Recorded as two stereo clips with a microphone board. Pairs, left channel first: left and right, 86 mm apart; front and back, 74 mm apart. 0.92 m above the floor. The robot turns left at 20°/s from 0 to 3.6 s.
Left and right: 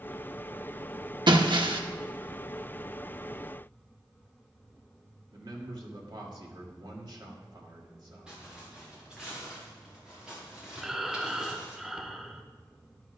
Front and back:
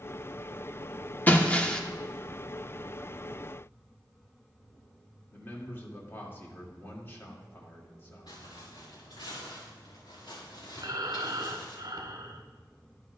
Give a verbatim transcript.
The members of the posse heard one shot fired inside.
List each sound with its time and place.
1.3 s breaking glass: 65° right, 0.8 m; by 1.8 s 75° right, 0.8 m
5.3 s a man speaking: 60° right, 2 m
8.3 s footsteps: 10° right, 4.5 m; by 11.8 s 5° right, 6.5 m
10.8 s breathing: 170° right, 1.0 m